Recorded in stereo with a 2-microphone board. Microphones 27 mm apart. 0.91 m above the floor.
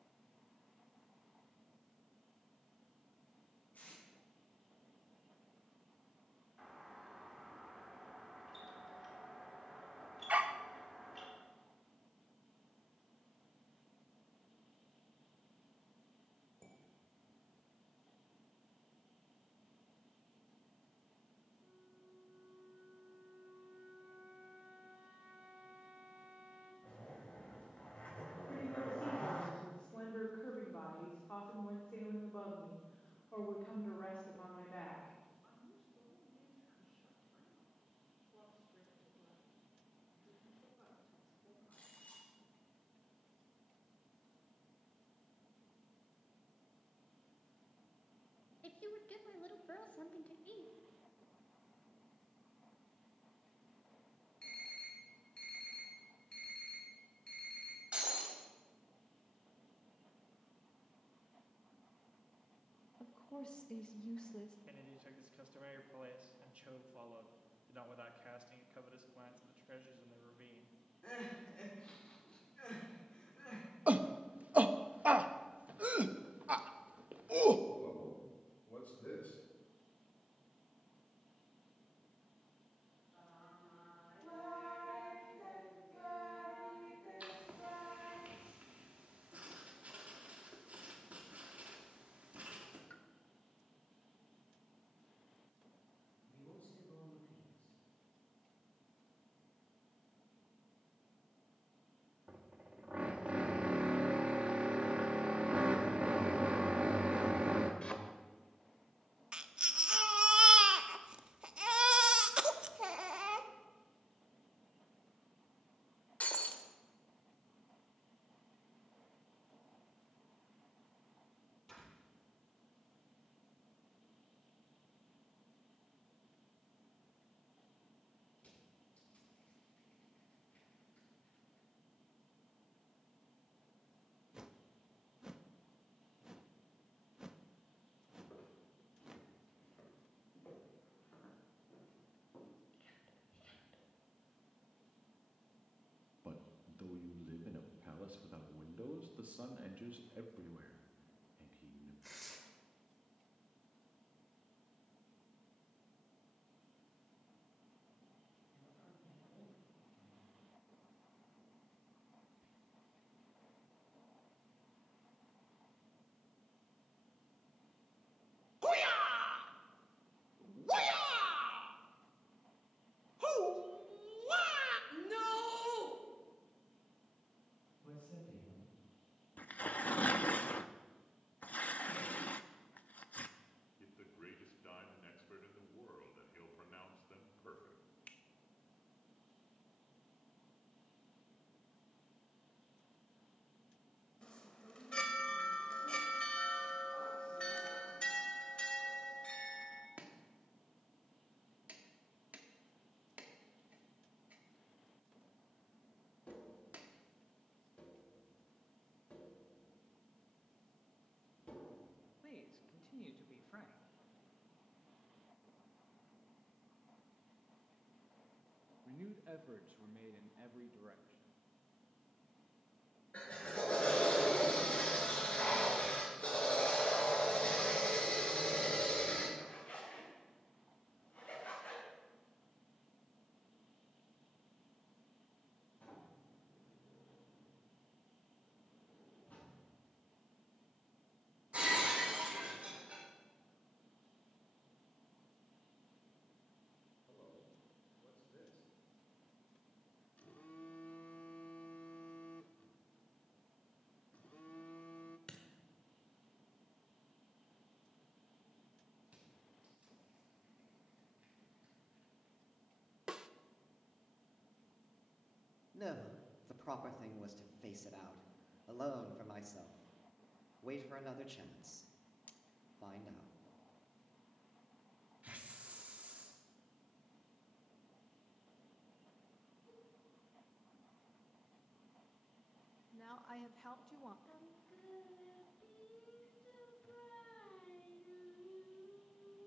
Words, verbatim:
Pretty much sea creatures with slender, curving bodies often went sailing above me, or would come to rest upon my back. If you would give my little girl something to eat. Of course it is useless. Kennedy took his customary place, and Cho followed, but not without casting a covetous glance at the treasures in the ravine. Uh-oh. What's this? Miłośnie volunteers. Though you live in a palace without windows, the sun enters everywhere, and he knew. Get the greatest diamond expert in the world and he'll pronounce them perfect. Please, continue to be frank. Renewed efforts were made in every direction. No, the proper thing was to face it out, alone for myself. Wait for another chance. Find out. Now I have helped you on. I'm good.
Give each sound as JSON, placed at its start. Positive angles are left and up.
{"t": 3.7, "sound": "tape being pulled", "side_deg": 85, "distance_m": 8.5}
{"t": 6.6, "sound": "a doorbell", "side_deg": -5, "distance_m": 4.0}
{"t": 10.3, "sound": "a dog barking", "side_deg": -65, "distance_m": 0.7}
{"t": 16.6, "sound": "dishes clattering", "side_deg": 20, "distance_m": 2.5}
{"t": 21.6, "sound": "a flute", "side_deg": -60, "distance_m": 2.0}
{"t": 26.8, "sound": "a zipper", "side_deg": 65, "distance_m": 5.0}
{"t": 28.5, "sound": "a woman speaking", "side_deg": 55, "distance_m": 3.0}
{"t": 35.4, "sound": "a woman speaking", "side_deg": 5, "distance_m": 2.5}
{"t": 41.7, "sound": "a clink", "side_deg": 80, "distance_m": 9.0}
{"t": 48.6, "sound": "a woman speaking", "side_deg": 65, "distance_m": 1.4}
{"t": 54.4, "sound": "an alarm", "side_deg": 30, "distance_m": 5.5}
{"t": 57.9, "sound": "breaking glass", "side_deg": -45, "distance_m": 3.0}
{"t": 63.0, "sound": "a woman speaking", "side_deg": 35, "distance_m": 1.2}
{"t": 64.7, "sound": "a man speaking", "side_deg": -50, "distance_m": 1.5}
{"t": 71.0, "sound": "crying", "side_deg": 40, "distance_m": 3.0}
{"t": 73.9, "sound": "a shout", "side_deg": -60, "distance_m": 0.8}
{"t": 77.7, "sound": "a man speaking", "side_deg": 65, "distance_m": 4.5}
{"t": 83.1, "sound": "singing", "side_deg": 20, "distance_m": 9.0}
{"t": 87.2, "sound": "writing", "side_deg": -65, "distance_m": 2.5}
{"t": 92.9, "sound": "a pop", "side_deg": 60, "distance_m": 1.2}
{"t": 96.3, "sound": "a man speaking", "side_deg": 85, "distance_m": 9.0}
{"t": 102.3, "sound": "a drill", "side_deg": -55, "distance_m": 1.4}
{"t": 107.8, "sound": "a thud", "side_deg": 45, "distance_m": 1.5}
{"t": 109.3, "sound": "a baby crying", "side_deg": -40, "distance_m": 0.7}
{"t": 116.2, "sound": "breaking glass", "side_deg": 70, "distance_m": 1.2}
{"t": 121.7, "sound": "snoring", "side_deg": 15, "distance_m": 8.5}
{"t": 128.4, "sound": "crushing", "side_deg": 60, "distance_m": 8.5}
{"t": 134.3, "sound": "a whoosh", "side_deg": -25, "distance_m": 0.7}
{"t": 138.2, "sound": "footsteps", "side_deg": 70, "distance_m": 8.0}
{"t": 142.7, "sound": "whispering", "side_deg": 45, "distance_m": 4.0}
{"t": 146.2, "sound": "a man speaking", "side_deg": -70, "distance_m": 1.1}
{"t": 152.0, "sound": "tearing paper", "side_deg": 0, "distance_m": 2.5}
{"t": 158.5, "sound": "a man speaking", "side_deg": 80, "distance_m": 5.5}
{"t": 162.4, "sound": "whispering", "side_deg": -35, "distance_m": 0.5}
{"t": 168.6, "sound": "a shout", "side_deg": -30, "distance_m": 1.2}
{"t": 174.9, "sound": "a shout", "side_deg": -10, "distance_m": 2.5}
{"t": 177.8, "sound": "a man speaking", "side_deg": 65, "distance_m": 9.0}
{"t": 179.4, "sound": "tearing paper", "side_deg": 85, "distance_m": 0.6}
{"t": 183.8, "sound": "a man speaking", "side_deg": 55, "distance_m": 1.9}
{"t": 188.1, "sound": "a finger snap", "side_deg": 60, "distance_m": 0.7}
{"t": 194.2, "sound": "a chime", "side_deg": 35, "distance_m": 1.9}
{"t": 200.0, "sound": "chopping", "side_deg": -75, "distance_m": 1.6}
{"t": 206.3, "sound": "tapping", "side_deg": 50, "distance_m": 1.7}
{"t": 212.2, "sound": "a man speaking", "side_deg": 25, "distance_m": 1.3}
{"t": 218.8, "sound": "a man speaking", "side_deg": -65, "distance_m": 0.6}
{"t": 223.1, "sound": "a drill", "side_deg": 55, "distance_m": 5.0}
{"t": 229.3, "sound": "a zipper", "side_deg": 65, "distance_m": 6.0}
{"t": 235.8, "sound": "a sliding door", "side_deg": 65, "distance_m": 9.0}
{"t": 241.5, "sound": "breaking glass", "side_deg": -55, "distance_m": 7.0}
{"t": 247.1, "sound": "a man speaking", "side_deg": 65, "distance_m": 3.0}
{"t": 250.2, "sound": "a phone buzzing", "side_deg": 65, "distance_m": 0.8}
{"t": 255.3, "sound": "a dropped coin", "side_deg": 30, "distance_m": 1.3}
{"t": 259.1, "sound": "crushing", "side_deg": -60, "distance_m": 5.0}
{"t": 263.1, "sound": "a snare drum", "side_deg": -30, "distance_m": 0.6}
{"t": 265.7, "sound": "a man speaking", "side_deg": 0, "distance_m": 1.4}
{"t": 272.3, "sound": "cutlery clinking", "side_deg": 70, "distance_m": 0.7}
{"t": 275.2, "sound": "a hiss", "side_deg": -70, "distance_m": 1.7}
{"t": 279.7, "sound": "a cowbell", "side_deg": 60, "distance_m": 7.5}
{"t": 282.9, "sound": "a woman speaking", "side_deg": 10, "distance_m": 0.7}
{"t": 284.2, "sound": "singing", "side_deg": 35, "distance_m": 0.8}